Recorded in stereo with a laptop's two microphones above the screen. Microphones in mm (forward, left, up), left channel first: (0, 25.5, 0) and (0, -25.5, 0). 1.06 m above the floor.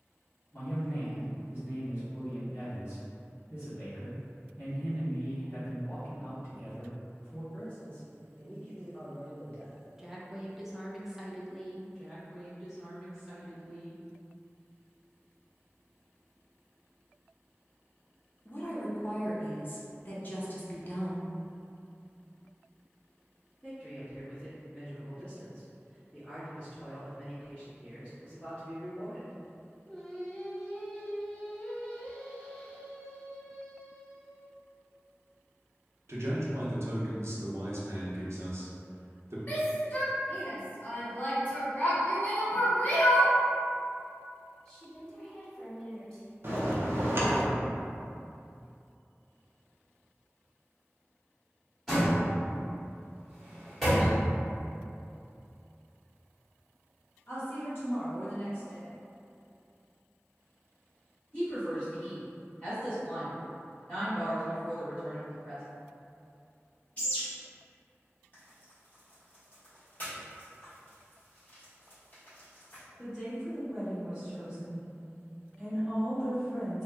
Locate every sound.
0.5 s a man speaking: 55° left (ahead or behind), 1.5 m
7.5 s a man speaking: 25° left (ahead or behind), 0.6 m
10.0 s a woman speaking: 5° right (ahead or behind), 0.5 m
11.9 s a woman speaking: 5° left (ahead or behind), 1.3 m
18.4 s a woman speaking: 40° left (ahead or behind), 0.7 m
23.6 s a man speaking: 25° left (ahead or behind), 1.4 m
29.9 s singing: 10° left (ahead or behind), 1.1 m
36.1 s a man speaking: 65° right (ahead or behind), 0.8 m
39.5 s a shout: 35° left (ahead or behind), 0.9 m
44.6 s a woman speaking: 25° left (ahead or behind), 0.9 m
46.4 s a bell: 45° right (ahead or behind), 0.5 m
51.9 s a door slam: 10° left (ahead or behind), 1.6 m
57.3 s a woman speaking: 50° left (ahead or behind), 1.7 m
61.3 s a woman speaking: 25° left (ahead or behind), 1.8 m
67.0 s a bird: 30° left (ahead or behind), 1.3 m
68.3 s frying: 35° left (ahead or behind), 1.3 m
73.0 s a woman speaking: 10° left (ahead or behind), 1.5 m